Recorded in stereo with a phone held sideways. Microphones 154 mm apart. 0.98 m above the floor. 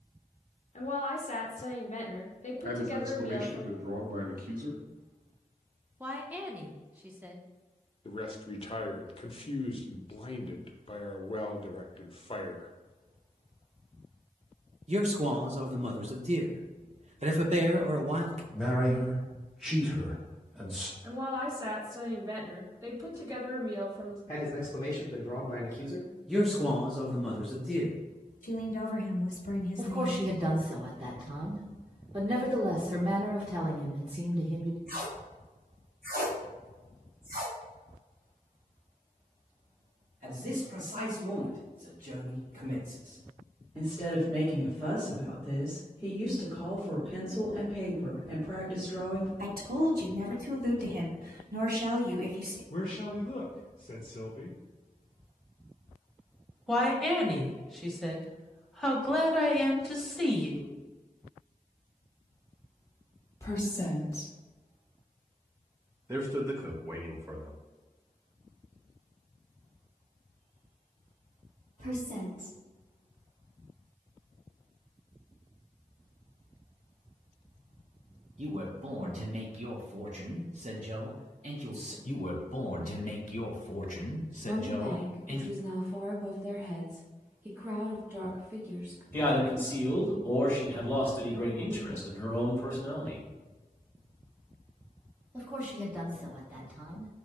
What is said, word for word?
And while I sat studying Ventnor, they put Anne's together a meal. Had been drawn by an accuser? Why, Annie, she said. The rest retired, confused and blinded by our well-directed fire. Your squaws are the mothers of deer, and if a bear or a wild... Marry her, cheat her, and... And while I sat studying Ventnor, they put together a meal from... Had his exclamation been drawn by an accuser? Your squaws are the mothers of deer. She leaned over him, whispering his name. Of course she had done so at that time, but nevertheless her manner of telling him had seemed to him to be... At this precise moment, the journey commences. Instead of making a fuss about this, he used to call for a pencil and paper and practice drawing. I told you never to allude to him, nor shall you if you see... Where shall we look? Said Sylvie. Why, Annie, she said, how glad I am to see you. Percent. There stood the cook waiting for them. Percent. You were born to make your fortune, said Joe, and you'll... S you were born to make your fortune, said Joe, and... Which was now far above their heads, a crowd of dark figures. He either concealed, or she had lost any great interest in her own personality. Of course she had done so at that time,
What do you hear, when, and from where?
0.8 s a woman speaking: 50° left (ahead or behind), 0.6 m
2.6 s a man speaking: 70° right (ahead or behind), 1.1 m
6.0 s a woman speaking: 10° right (ahead or behind), 0.6 m
8.1 s a man speaking: 35° left (ahead or behind), 0.5 m
14.9 s a man speaking: 45° right (ahead or behind), 0.6 m
18.5 s a man speaking: 5° right (ahead or behind), 1.1 m
21.0 s a woman speaking: 25° right (ahead or behind), 1.1 m
24.3 s a man speaking: 20° left (ahead or behind), 0.8 m
26.3 s a man speaking: centre (ahead or behind), 0.7 m
28.4 s a woman speaking: 65° left (ahead or behind), 0.7 m
29.8 s a woman speaking: 35° right (ahead or behind), 0.6 m
34.9 s tape being pulled: 70° right (ahead or behind), 1.0 m
40.2 s a man speaking: 55° right (ahead or behind), 1.8 m
43.8 s a woman speaking: 10° right (ahead or behind), 1.8 m
49.4 s a woman speaking: 75° right (ahead or behind), 1.1 m
52.7 s a man speaking: 35° left (ahead or behind), 0.7 m
56.7 s a woman speaking: centre (ahead or behind), 0.8 m
63.4 s a woman speaking: 20° left (ahead or behind), 1.1 m
66.1 s a man speaking: 20° right (ahead or behind), 0.7 m
71.8 s a woman speaking: 55° right (ahead or behind), 1.5 m
78.4 s a man speaking: 50° right (ahead or behind), 0.6 m
82.0 s a man speaking: 55° left (ahead or behind), 0.9 m
84.5 s a woman speaking: 15° right (ahead or behind), 1.0 m
89.1 s a man speaking: 15° left (ahead or behind), 1.3 m
95.3 s a woman speaking: 10° right (ahead or behind), 1.1 m